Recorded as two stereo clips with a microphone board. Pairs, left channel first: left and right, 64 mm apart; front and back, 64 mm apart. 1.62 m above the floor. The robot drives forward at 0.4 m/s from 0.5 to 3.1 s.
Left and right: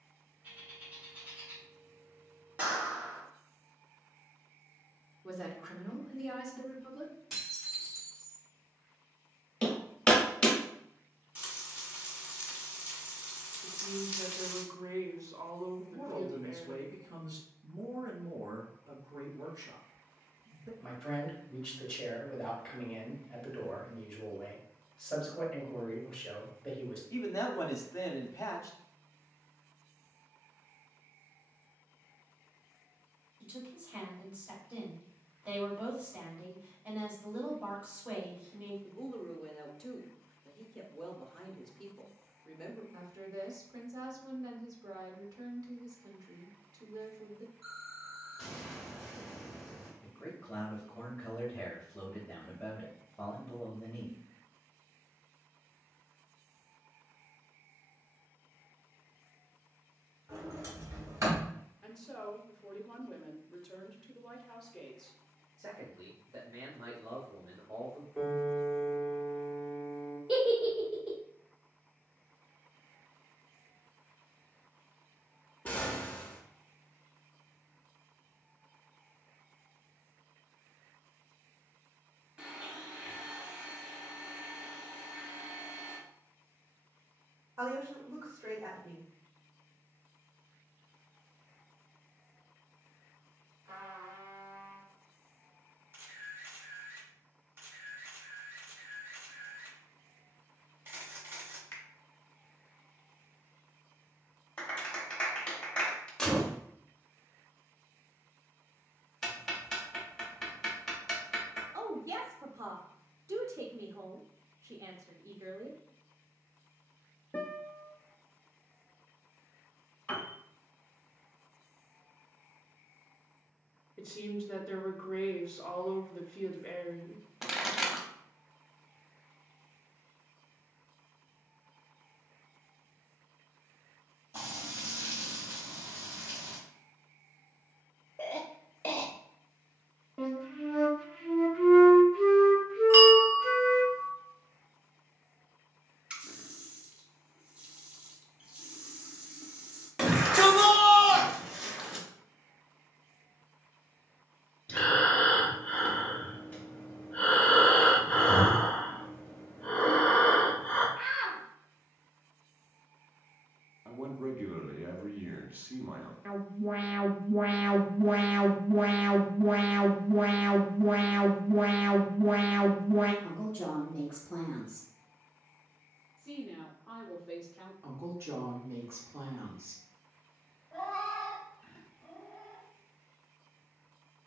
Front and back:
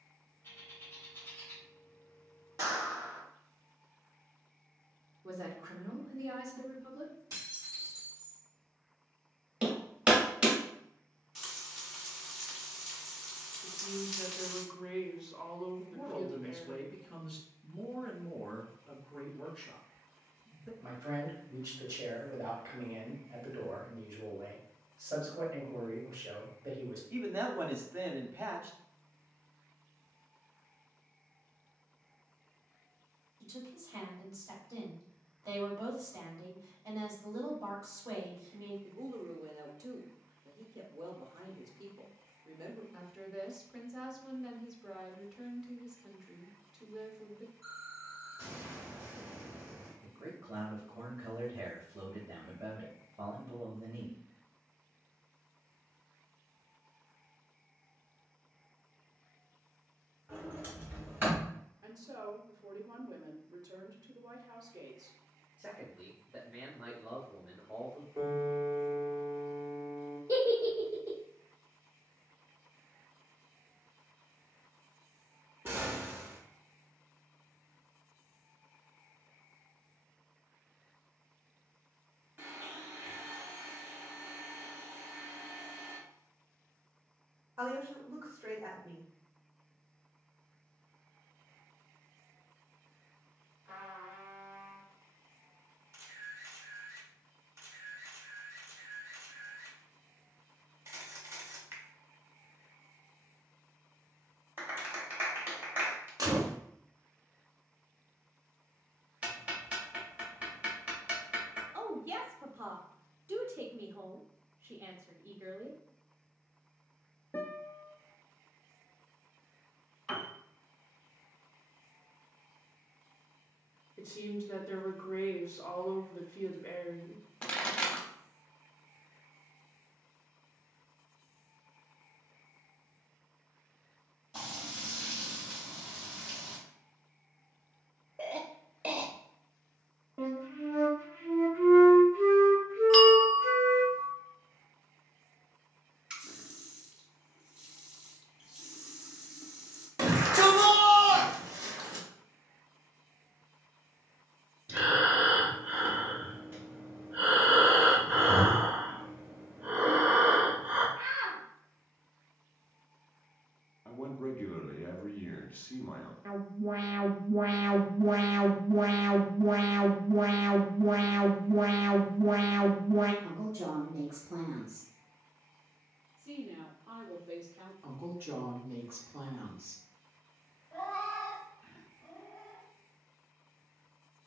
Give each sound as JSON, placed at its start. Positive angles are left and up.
{"t": 0.4, "sound": "a bird", "azimuth_deg": -35, "distance_m": 1.9}
{"t": 2.6, "sound": "a clap", "azimuth_deg": -150, "distance_m": 1.8}
{"t": 5.2, "sound": "a woman speaking", "azimuth_deg": -175, "distance_m": 1.1}
{"t": 7.3, "sound": "dishes clattering", "azimuth_deg": 180, "distance_m": 1.6}
{"t": 9.6, "sound": "hammering", "azimuth_deg": 140, "distance_m": 1.0}
{"t": 11.3, "sound": "frying", "azimuth_deg": -105, "distance_m": 1.3}
{"t": 13.6, "sound": "a woman speaking", "azimuth_deg": -100, "distance_m": 0.6}
{"t": 15.8, "sound": "a man speaking", "azimuth_deg": -90, "distance_m": 1.4}
{"t": 20.8, "sound": "a man speaking", "azimuth_deg": 170, "distance_m": 1.6}
{"t": 27.1, "sound": "a man speaking", "azimuth_deg": 125, "distance_m": 0.6}
{"t": 33.4, "sound": "a woman speaking", "azimuth_deg": -155, "distance_m": 1.1}
{"t": 38.8, "sound": "a woman speaking", "azimuth_deg": 170, "distance_m": 0.8}
{"t": 42.9, "sound": "a woman speaking", "azimuth_deg": -100, "distance_m": 0.8}
{"t": 47.6, "sound": "an explosion", "azimuth_deg": -175, "distance_m": 1.9}
{"t": 50.0, "sound": "a man speaking", "azimuth_deg": 165, "distance_m": 1.1}
{"t": 60.3, "sound": "a sliding door", "azimuth_deg": -125, "distance_m": 1.1}
{"t": 61.8, "sound": "a woman speaking", "azimuth_deg": 170, "distance_m": 0.8}
{"t": 65.6, "sound": "a man speaking", "azimuth_deg": -110, "distance_m": 0.8}
{"t": 68.2, "sound": "a piano", "azimuth_deg": -165, "distance_m": 1.0}
{"t": 70.3, "sound": "a giggle", "azimuth_deg": -165, "distance_m": 1.7}
{"t": 75.7, "sound": "an explosion", "azimuth_deg": 145, "distance_m": 0.5}
{"t": 82.4, "sound": "a blender", "azimuth_deg": -155, "distance_m": 0.8}
{"t": 87.6, "sound": "a woman speaking", "azimuth_deg": -135, "distance_m": 1.9}
{"t": 93.7, "sound": "a trumpet", "azimuth_deg": -125, "distance_m": 2.0}
{"t": 95.9, "sound": "a camera shutter", "azimuth_deg": -140, "distance_m": 0.9}
{"t": 101.7, "sound": "a finger snap", "azimuth_deg": 140, "distance_m": 0.9}
{"t": 104.6, "sound": "a clap", "azimuth_deg": 150, "distance_m": 0.9}
{"t": 106.2, "sound": "a gunshot", "azimuth_deg": 170, "distance_m": 0.6}
{"t": 109.2, "sound": "ticking", "azimuth_deg": 165, "distance_m": 1.1}
{"t": 111.7, "sound": "a woman speaking", "azimuth_deg": -130, "distance_m": 0.7}
{"t": 117.3, "sound": "a guitar", "azimuth_deg": 50, "distance_m": 0.5}
{"t": 120.1, "sound": "a piano", "azimuth_deg": 75, "distance_m": 0.8}
{"t": 124.0, "sound": "a woman speaking", "azimuth_deg": 30, "distance_m": 0.5}
{"t": 127.4, "sound": "a pop", "azimuth_deg": -15, "distance_m": 0.7}
{"t": 134.3, "sound": "frying", "azimuth_deg": -110, "distance_m": 1.7}
{"t": 138.2, "sound": "a cough", "azimuth_deg": 125, "distance_m": 0.5}
{"t": 140.2, "sound": "a flute", "azimuth_deg": -170, "distance_m": 0.6}
{"t": 142.9, "sound": "a bell", "azimuth_deg": -85, "distance_m": 0.8}
{"t": 146.1, "sound": "a running tap", "azimuth_deg": -130, "distance_m": 0.6}
{"t": 150.0, "sound": "a shout", "azimuth_deg": -170, "distance_m": 1.1}
{"t": 154.7, "sound": "breathing", "azimuth_deg": 140, "distance_m": 0.6}
{"t": 161.0, "sound": "a shout", "azimuth_deg": 180, "distance_m": 1.0}
{"t": 163.8, "sound": "a man speaking", "azimuth_deg": -45, "distance_m": 0.6}
{"t": 166.2, "sound": "an alarm", "azimuth_deg": -155, "distance_m": 0.5}
{"t": 173.2, "sound": "a woman speaking", "azimuth_deg": 145, "distance_m": 1.2}
{"t": 176.2, "sound": "a woman speaking", "azimuth_deg": 175, "distance_m": 0.6}
{"t": 177.8, "sound": "a woman speaking", "azimuth_deg": -130, "distance_m": 0.8}
{"t": 180.7, "sound": "a cat meowing", "azimuth_deg": 40, "distance_m": 0.8}